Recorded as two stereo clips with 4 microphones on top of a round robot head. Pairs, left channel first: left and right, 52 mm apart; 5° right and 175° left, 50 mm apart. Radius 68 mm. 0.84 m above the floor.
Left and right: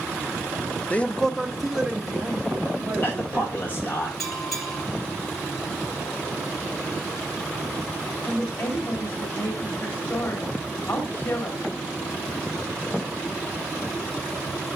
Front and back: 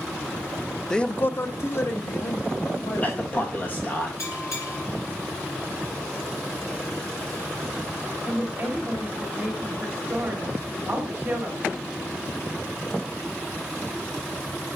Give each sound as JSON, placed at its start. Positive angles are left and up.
{"t": 0.9, "sound": "a man speaking", "azimuth_deg": 65, "distance_m": 0.6}
{"t": 2.9, "sound": "a man speaking", "azimuth_deg": 50, "distance_m": 1.2}
{"t": 4.2, "sound": "a bell", "azimuth_deg": 0, "distance_m": 5.5}
{"t": 8.2, "sound": "a woman speaking", "azimuth_deg": 125, "distance_m": 2.5}